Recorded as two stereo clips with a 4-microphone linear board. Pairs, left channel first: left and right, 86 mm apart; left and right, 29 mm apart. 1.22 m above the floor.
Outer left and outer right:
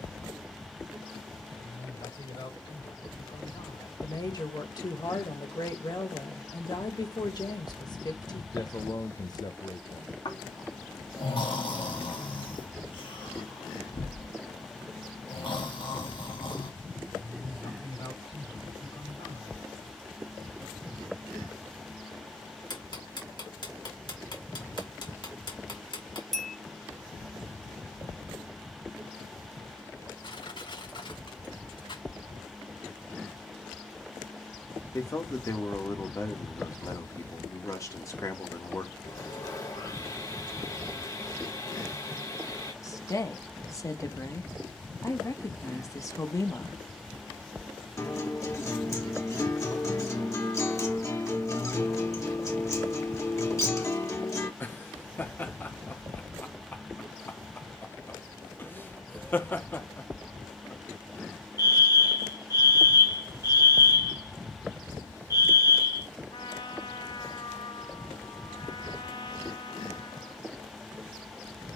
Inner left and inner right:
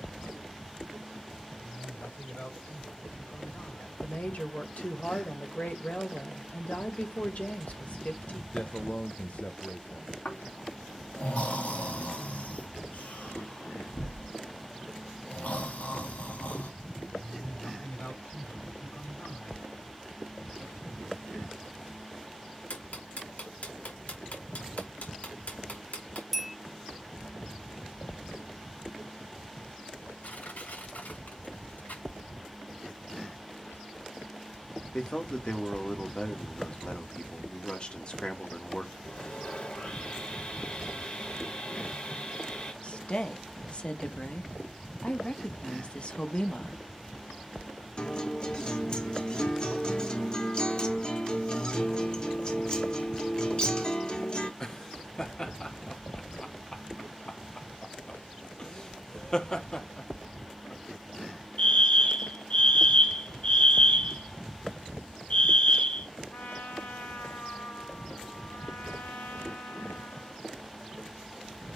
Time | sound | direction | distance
1.6 | a man speaking | 75° left (ahead or behind) | 4.5 m
4.0 | a woman speaking | 55° left (ahead or behind) | 1.9 m
8.5 | a man speaking | 50° left (ahead or behind) | 0.7 m
10.2 | snoring | 80° left | 2.5 m
17.2 | a man speaking | 80° left | 6 m
22.7 | ticking | 60° left (ahead or behind) | 3 m
26.3 | a bell | centre (ahead or behind) | 1.8 m
30.2 | crushing | 75° left (ahead or behind) | 5 m
34.9 | a man speaking | 40° left (ahead or behind) | 1.9 m
39.0 | sawing | 45° left (ahead or behind) | 2.5 m
42.8 | a woman speaking | 40° left (ahead or behind) | 1.1 m
48.0 | a guitar | 35° left (ahead or behind) | 1.9 m
54.6 | laughter | 25° left (ahead or behind) | 1.1 m
61.6 | a fire alarm | 45° left (ahead or behind) | 1.3 m
66.3 | a trumpet | 80° left | 5 m